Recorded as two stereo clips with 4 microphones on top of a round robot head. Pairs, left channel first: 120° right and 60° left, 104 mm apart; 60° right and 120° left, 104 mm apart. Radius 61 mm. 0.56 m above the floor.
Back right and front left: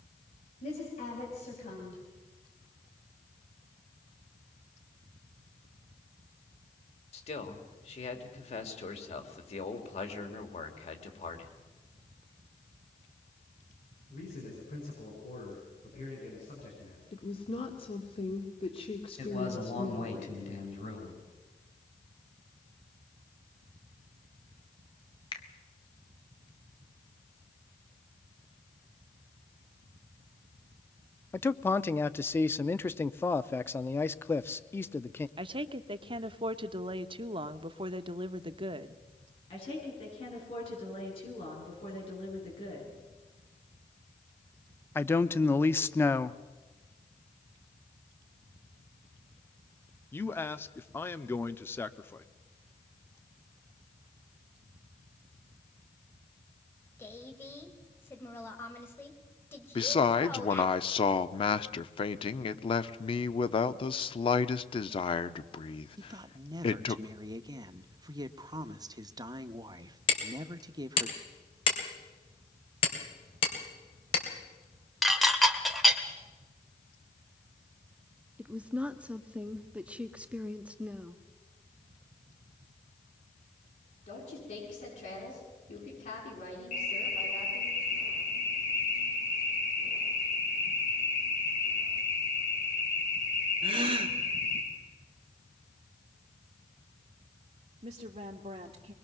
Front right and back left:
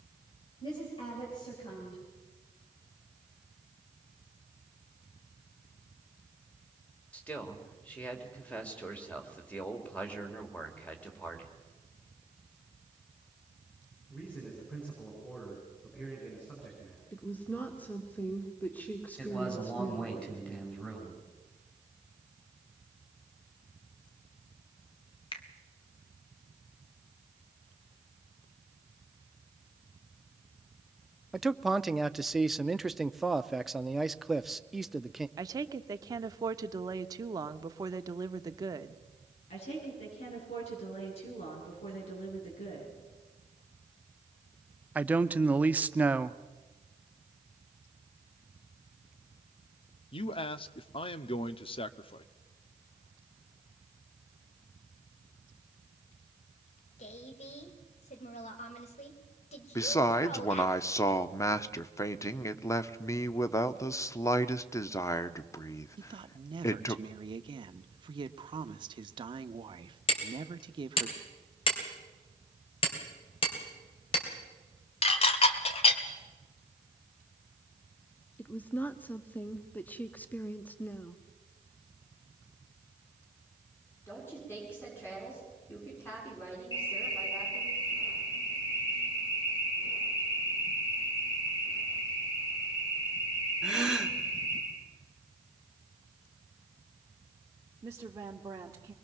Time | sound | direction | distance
0.6 | a woman speaking | 105° right | 5 m
7.1 | a man speaking | 135° right | 3 m
14.1 | a man speaking | 135° right | 5 m
17.1 | a woman speaking | 130° right | 2 m
19.2 | a man speaking | 135° right | 5.5 m
25.3 | a finger snap | 85° right | 1.7 m
31.3 | a man speaking | 150° right | 0.6 m
35.4 | a woman speaking | 75° left | 1.0 m
39.5 | a woman speaking | 85° right | 9 m
45.0 | a man speaking | 175° right | 0.7 m
50.1 | a man speaking | 55° right | 0.9 m
57.0 | a woman speaking | 55° right | 3 m
59.8 | a man speaking | 110° right | 0.9 m
66.0 | a woman speaking | 95° left | 0.9 m
70.1 | hammering | 90° right | 3 m
75.0 | dishes clattering | 30° right | 1.7 m
78.4 | a woman speaking | 5° right | 0.9 m
84.1 | a woman speaking | 125° right | 7 m
86.7 | an alarm | 105° right | 8 m
93.6 | a gasp | 40° left | 1.5 m
97.8 | a woman speaking | 65° left | 1.4 m